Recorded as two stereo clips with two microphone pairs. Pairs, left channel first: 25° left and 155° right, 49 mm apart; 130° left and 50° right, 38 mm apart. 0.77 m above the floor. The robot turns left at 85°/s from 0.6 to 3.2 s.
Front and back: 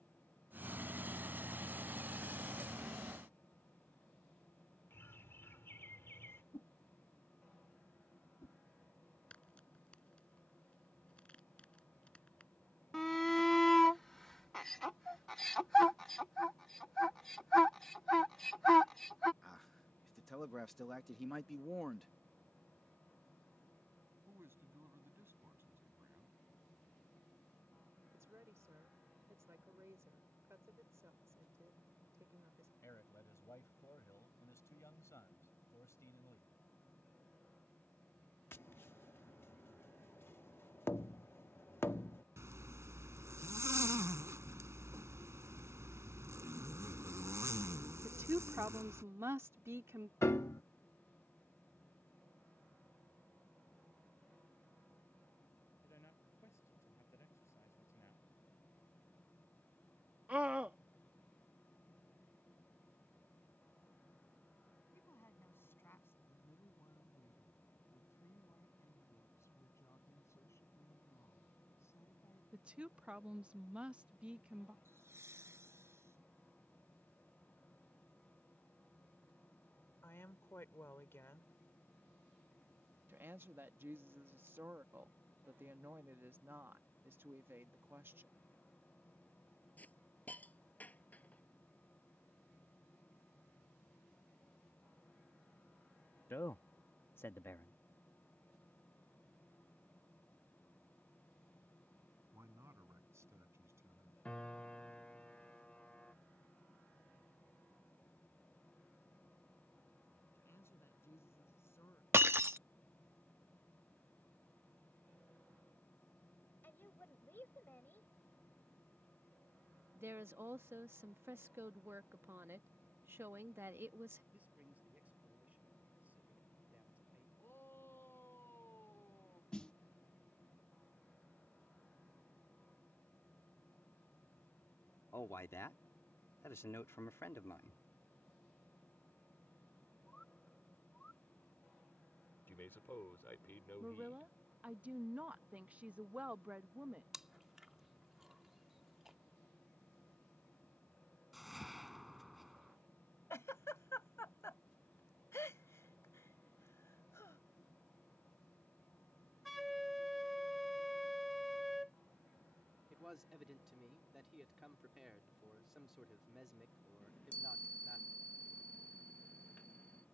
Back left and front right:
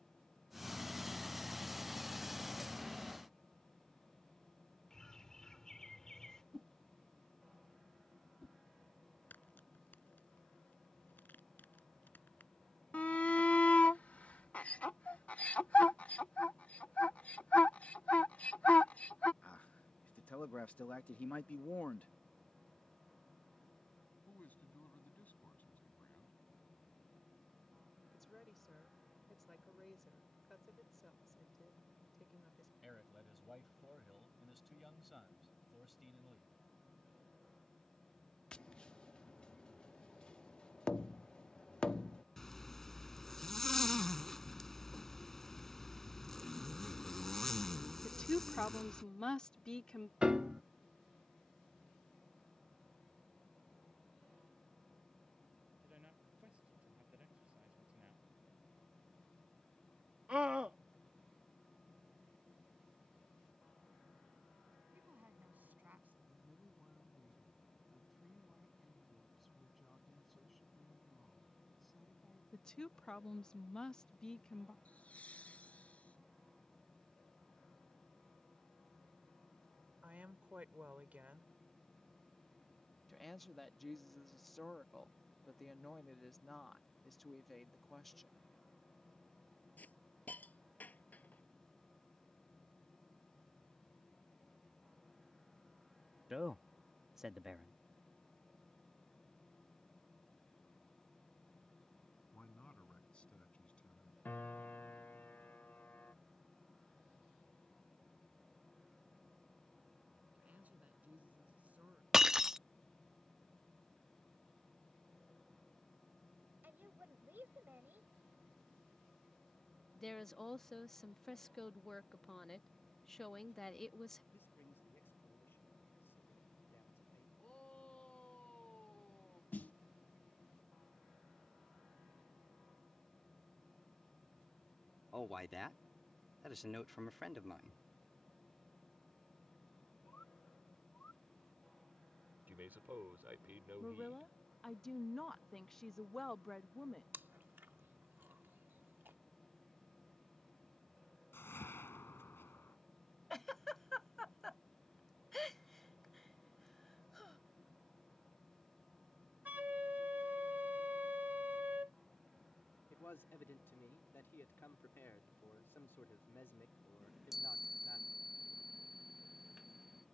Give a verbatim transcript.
Telegraph still acted, he might be warned. Who is to deliver the discourse, Mister Brand? It's ready, sir. It's like a razor. Cuts of itself, said Dick, taking up his... Eric led his wife, Thorhild, and his two young sons, Thorstein and Lee. The two problems must be com... The two problems must be combined. I am quite well again. To answer that Jesus is historical, but the anointed is not, is to evade the question. So, said the Baron. Why not erect statues to him? To answer that Jesus is historical. And you wouldn't leave him any. There is also some frescoed work upon it, showing that it was... This brings the exploration of the Pacific down to eight. Oh! Oh, why that? That is a note from a friend of mine. You may suppose I paid no heed. Marilla, I do not think she's a well-bred woman. It was evident to me that he had come prepared for some sort of mesmic or hypnotic battle.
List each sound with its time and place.
4.9 s a bird: 55° left
6.5 s a whoosh: 40° left
9.3 s a crack: 90° left
12.9 s a shout: 105° left
19.4 s a man speaking: 110° left
24.3 s a man speaking: 175° left
28.1 s a woman speaking: 150° right
32.8 s a man speaking: 35° left
38.5 s tapping: 65° left
42.4 s a zipper: 155° right
48.0 s a woman speaking: 165° right
50.2 s a piano: 15° left
55.8 s a man speaking: 5° left
60.3 s a scream: 105° right
64.9 s a woman speaking: 10° right
66.3 s a woman speaking: 40° left
72.5 s a woman speaking: 175° left
74.8 s laughter: straight behind
80.0 s a woman speaking: 5° right
83.1 s a woman speaking: 150° right
89.8 s a hiss: 80° left
96.3 s a man speaking: 25° left
102.3 s a man speaking: 170° right
104.2 s a piano: 90° left
110.3 s a woman speaking: 5° right
112.1 s breaking glass: 130° right
116.6 s a woman speaking: 20° right
120.0 s a woman speaking: 155° right
124.3 s a man speaking: 150° left
127.4 s a shout: 65° left
129.5 s a snare drum: 95° left
135.1 s a man speaking: 40° left
140.1 s a bird: 90° left
142.5 s a man speaking: 15° right
143.8 s a woman speaking: 165° right
147.1 s chewing: 75° right
151.3 s a whoosh: 120° left
153.3 s a giggle: 45° left
159.4 s a flute: 70° right
162.9 s a man speaking: 125° left
167.0 s a chime: 25° left